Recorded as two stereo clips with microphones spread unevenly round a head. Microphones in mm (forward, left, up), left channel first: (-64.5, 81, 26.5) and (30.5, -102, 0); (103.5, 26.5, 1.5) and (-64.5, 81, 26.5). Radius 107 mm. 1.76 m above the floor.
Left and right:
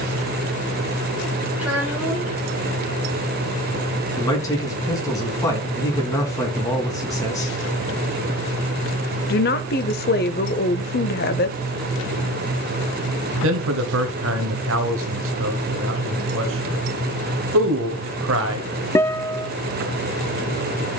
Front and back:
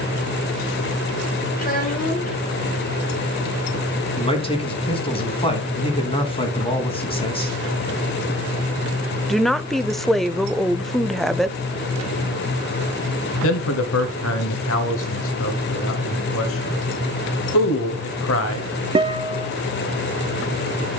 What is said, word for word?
He might take his pistols and fight, but he could not fight them all with success. Do not be the slave of old food habits. Then for the first time, Allison spoke without any question. Fool! Cried.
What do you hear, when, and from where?
1.6 s a child speaking: 20° left, 5 m
4.2 s a man speaking: 40° left, 2.5 m
9.3 s a woman speaking: 75° left, 0.6 m
13.4 s a man speaking: 30° right, 1.0 m
18.9 s a guitar: 170° left, 0.5 m